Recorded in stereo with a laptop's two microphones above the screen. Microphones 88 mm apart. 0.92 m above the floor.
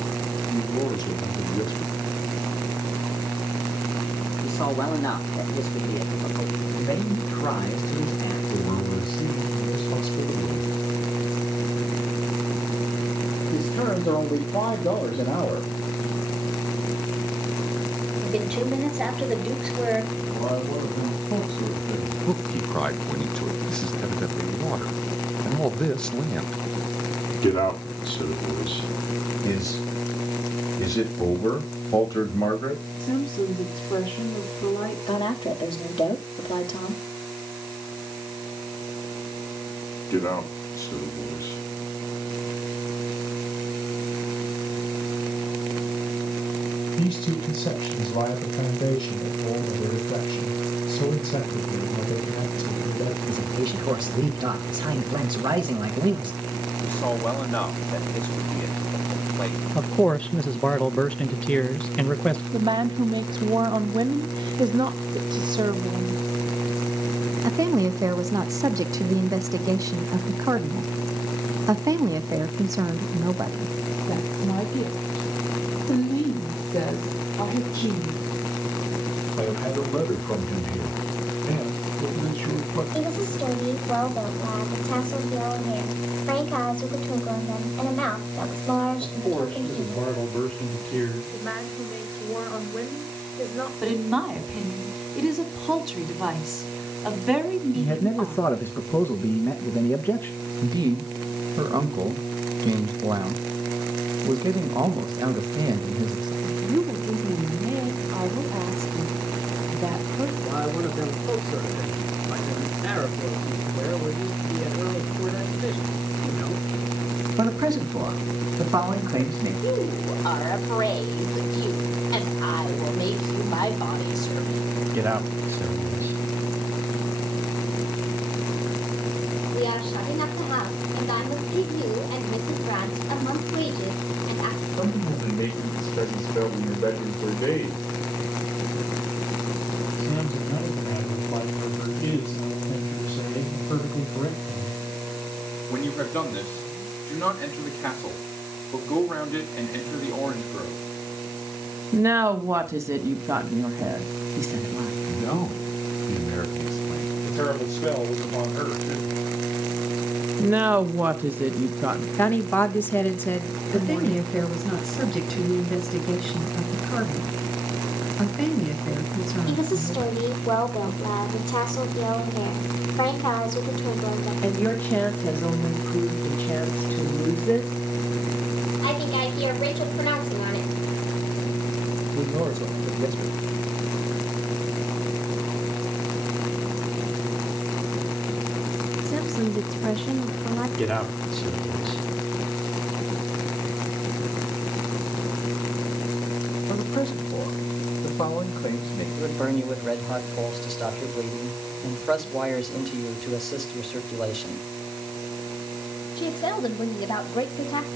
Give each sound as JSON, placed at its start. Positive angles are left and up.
{"t": 0.5, "sound": "a man speaking", "side_deg": 60, "distance_m": 4.0}
{"t": 4.4, "sound": "a man speaking", "side_deg": 35, "distance_m": 7.5}
{"t": 6.7, "sound": "a man speaking", "side_deg": 40, "distance_m": 4.5}
{"t": 8.5, "sound": "a man speaking", "side_deg": 80, "distance_m": 4.0}
{"t": 13.5, "sound": "a man speaking", "side_deg": 50, "distance_m": 2.0}
{"t": 18.2, "sound": "a woman speaking", "side_deg": -5, "distance_m": 3.0}
{"t": 20.3, "sound": "a man speaking", "side_deg": 85, "distance_m": 5.0}
{"t": 22.3, "sound": "a man speaking", "side_deg": 10, "distance_m": 0.5}
{"t": 27.4, "sound": "a man speaking", "side_deg": 75, "distance_m": 2.0}
{"t": 29.4, "sound": "a man speaking", "side_deg": 45, "distance_m": 4.5}
{"t": 33.0, "sound": "a woman speaking", "side_deg": 60, "distance_m": 1.9}
{"t": 35.1, "sound": "a woman speaking", "side_deg": 75, "distance_m": 1.8}
{"t": 40.1, "sound": "a man speaking", "side_deg": 40, "distance_m": 1.4}
{"t": 47.0, "sound": "a man speaking", "side_deg": 80, "distance_m": 4.5}
{"t": 53.3, "sound": "a man speaking", "side_deg": -55, "distance_m": 0.9}
{"t": 56.8, "sound": "a man speaking", "side_deg": 20, "distance_m": 2.0}
{"t": 59.8, "sound": "a man speaking", "side_deg": 15, "distance_m": 0.5}
{"t": 62.5, "sound": "a woman speaking", "side_deg": -55, "distance_m": 0.7}
{"t": 67.4, "sound": "a woman speaking", "side_deg": -40, "distance_m": 0.6}
{"t": 74.1, "sound": "a woman speaking", "side_deg": 45, "distance_m": 1.8}
{"t": 79.4, "sound": "a man speaking", "side_deg": 20, "distance_m": 7.5}
{"t": 82.9, "sound": "a woman speaking", "side_deg": 10, "distance_m": 4.5}
{"t": 89.0, "sound": "a man speaking", "side_deg": 15, "distance_m": 2.5}
{"t": 91.3, "sound": "a woman speaking", "side_deg": 20, "distance_m": 3.5}
{"t": 93.8, "sound": "a woman speaking", "side_deg": 0, "distance_m": 2.5}
{"t": 97.8, "sound": "a man speaking", "side_deg": 25, "distance_m": 0.7}
{"t": 100.6, "sound": "a man speaking", "side_deg": -50, "distance_m": 1.0}
{"t": 106.4, "sound": "a woman speaking", "side_deg": -30, "distance_m": 1.0}
{"t": 110.4, "sound": "a man speaking", "side_deg": -5, "distance_m": 3.0}
{"t": 117.4, "sound": "a man speaking", "side_deg": -45, "distance_m": 1.3}
{"t": 119.6, "sound": "a woman speaking", "side_deg": 50, "distance_m": 2.5}
{"t": 124.9, "sound": "a man speaking", "side_deg": -30, "distance_m": 1.2}
{"t": 129.5, "sound": "a woman speaking", "side_deg": 75, "distance_m": 3.0}
{"t": 134.8, "sound": "a man speaking", "side_deg": 45, "distance_m": 3.0}
{"t": 140.0, "sound": "a man speaking", "side_deg": 35, "distance_m": 2.5}
{"t": 145.7, "sound": "a man speaking", "side_deg": 20, "distance_m": 2.0}
{"t": 151.9, "sound": "a woman speaking", "side_deg": -35, "distance_m": 1.3}
{"t": 155.1, "sound": "a man speaking", "side_deg": 40, "distance_m": 5.0}
{"t": 157.2, "sound": "a man speaking", "side_deg": 35, "distance_m": 4.5}
{"t": 160.4, "sound": "a woman speaking", "side_deg": -25, "distance_m": 0.7}
{"t": 162.2, "sound": "a woman speaking", "side_deg": 25, "distance_m": 0.8}
{"t": 163.7, "sound": "a woman speaking", "side_deg": 5, "distance_m": 6.0}
{"t": 169.5, "sound": "a woman speaking", "side_deg": 60, "distance_m": 3.0}
{"t": 174.4, "sound": "a woman speaking", "side_deg": 20, "distance_m": 1.2}
{"t": 178.8, "sound": "a woman speaking", "side_deg": 80, "distance_m": 4.0}
{"t": 182.1, "sound": "a man speaking", "side_deg": -40, "distance_m": 1.2}
{"t": 189.1, "sound": "a woman speaking", "side_deg": 0, "distance_m": 0.6}
{"t": 190.8, "sound": "a man speaking", "side_deg": 5, "distance_m": 1.9}
{"t": 196.7, "sound": "a man speaking", "side_deg": 60, "distance_m": 1.3}
{"t": 199.2, "sound": "a man speaking", "side_deg": 5, "distance_m": 2.0}
{"t": 206.2, "sound": "a woman speaking", "side_deg": 60, "distance_m": 1.4}